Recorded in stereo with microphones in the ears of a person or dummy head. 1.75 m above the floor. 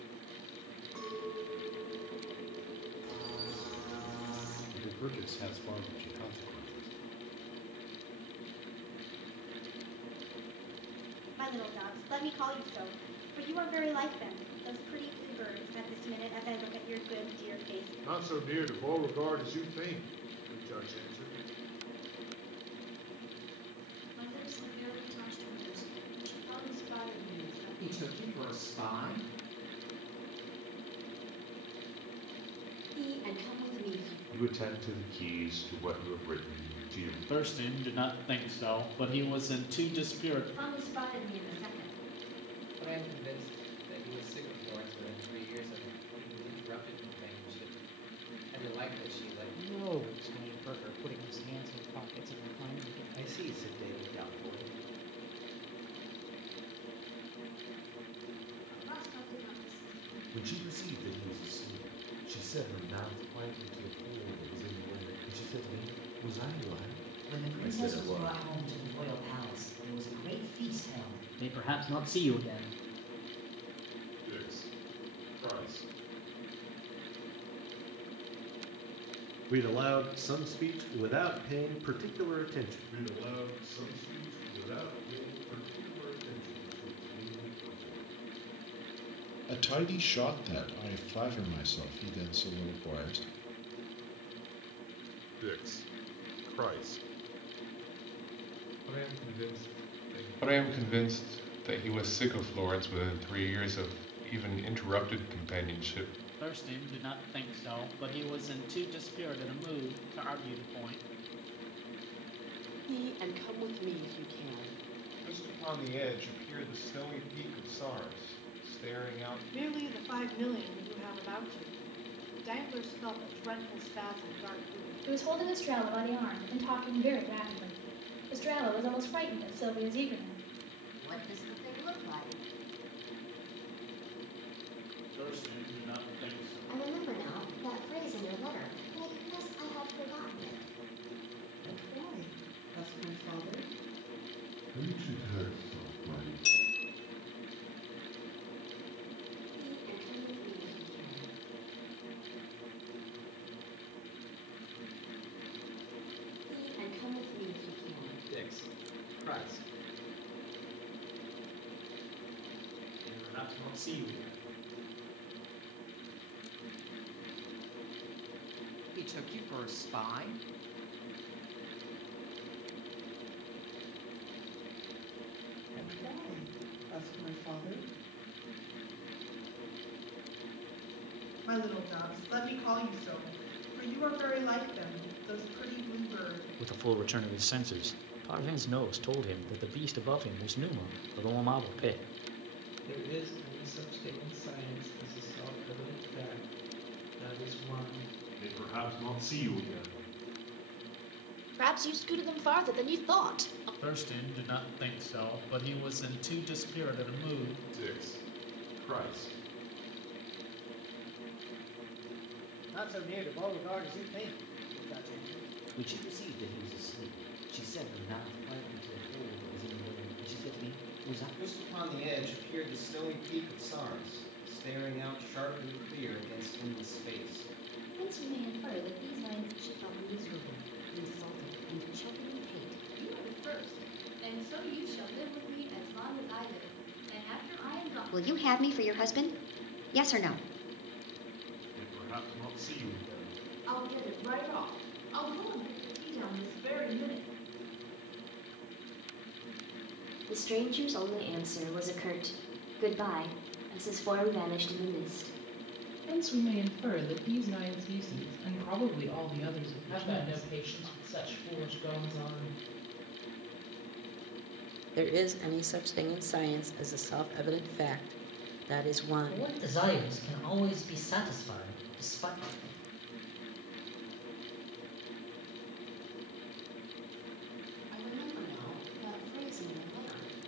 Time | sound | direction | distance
0.9 | a clink | 5° right (ahead or behind) | 2 m
3.0 | a bird | 85° right | 3.5 m
4.7 | a man speaking | 35° left (ahead or behind) | 0.7 m
11.4 | a woman speaking | 30° right (ahead or behind) | 1.0 m
18.0 | a man speaking | 15° right (ahead or behind) | 1.1 m
24.1 | a woman speaking | 70° right (ahead or behind) | 4.5 m
26.4 | a woman speaking | 65° left (ahead or behind) | 2.5 m
27.8 | a woman speaking | 55° right (ahead or behind) | 3 m
33.0 | a woman speaking | 60° right (ahead or behind) | 3 m
34.3 | a man speaking | 25° right (ahead or behind) | 2 m
37.3 | a man speaking | 30° left (ahead or behind) | 0.7 m
40.5 | a woman speaking | 15° right (ahead or behind) | 3.5 m
42.8 | a man speaking | 30° right (ahead or behind) | 3 m
49.5 | a man speaking | centre (ahead or behind) | 0.5 m
53.1 | a man speaking | 40° right (ahead or behind) | 1.1 m
58.7 | a woman speaking | 30° left (ahead or behind) | 4 m
60.3 | a man speaking | 85° right | 0.8 m
67.3 | a man speaking | 45° right (ahead or behind) | 4.5 m
71.4 | a man speaking | 25° left (ahead or behind) | 0.5 m
74.2 | a man speaking | 85° right | 4 m
79.5 | a man speaking | 55° right (ahead or behind) | 0.7 m
82.9 | a man speaking | 75° right (ahead or behind) | 4.5 m
89.5 | a man speaking | 35° left (ahead or behind) | 0.8 m
95.4 | a man speaking | 70° right (ahead or behind) | 0.5 m
98.9 | a man speaking | 60° left (ahead or behind) | 1.0 m
100.4 | a man speaking | 5° left (ahead or behind) | 1.0 m
106.4 | a man speaking | centre (ahead or behind) | 0.5 m
112.9 | a woman speaking | 50° right (ahead or behind) | 0.7 m
115.2 | a man speaking | 10° left (ahead or behind) | 1.1 m
119.5 | a woman speaking | 5° left (ahead or behind) | 1.0 m
125.1 | a woman speaking | 40° right (ahead or behind) | 1.6 m
131.0 | a woman speaking | 70° left (ahead or behind) | 1.6 m
135.2 | a man speaking | 45° right (ahead or behind) | 4 m
136.7 | a woman speaking | 20° left (ahead or behind) | 3.5 m
141.6 | a woman speaking | 60° right (ahead or behind) | 1.7 m
144.7 | a man speaking | 55° right (ahead or behind) | 2.5 m
146.4 | a bell | 25° left (ahead or behind) | 2 m
149.6 | a woman speaking | 80° right | 4 m
156.5 | a woman speaking | 55° right (ahead or behind) | 2 m
158.3 | a man speaking | 55° left (ahead or behind) | 1.1 m
163.0 | a man speaking | 80° right | 4 m
168.9 | a woman speaking | 45° right (ahead or behind) | 0.6 m
175.8 | a woman speaking | 20° right (ahead or behind) | 2.5 m
181.4 | a woman speaking | 60° left (ahead or behind) | 2 m
186.6 | a man speaking | 80° right | 0.5 m
192.9 | a woman speaking | 15° left (ahead or behind) | 2.5 m
198.4 | a man speaking | 10° left (ahead or behind) | 3 m
201.6 | a woman speaking | 50° right (ahead or behind) | 0.7 m
203.8 | a man speaking | 70° left (ahead or behind) | 0.9 m
207.7 | a man speaking | 60° right (ahead or behind) | 2.5 m
212.7 | a man speaking | 20° left (ahead or behind) | 0.9 m
215.8 | a man speaking | 30° left (ahead or behind) | 0.7 m
221.4 | a man speaking | 45° right (ahead or behind) | 3 m
228.0 | a woman speaking | 10° right (ahead or behind) | 3 m
229.6 | a woman speaking | 55° left (ahead or behind) | 1.0 m
232.9 | a woman speaking | 65° right (ahead or behind) | 3 m
238.1 | a woman speaking | 70° left (ahead or behind) | 0.6 m
241.8 | a man speaking | 15° right (ahead or behind) | 1.8 m
243.7 | a woman speaking | 80° right | 5 m
250.3 | a woman speaking | 15° right (ahead or behind) | 1.0 m
256.1 | a woman speaking | 5° right (ahead or behind) | 2 m
259.9 | a woman speaking | 30° left (ahead or behind) | 1.0 m
265.0 | a woman speaking | 60° right (ahead or behind) | 0.5 m
269.3 | a man speaking | 30° left (ahead or behind) | 1.0 m
272.4 | a squeak | 5° right (ahead or behind) | 2 m
277.9 | a woman speaking | 65° right (ahead or behind) | 3.5 m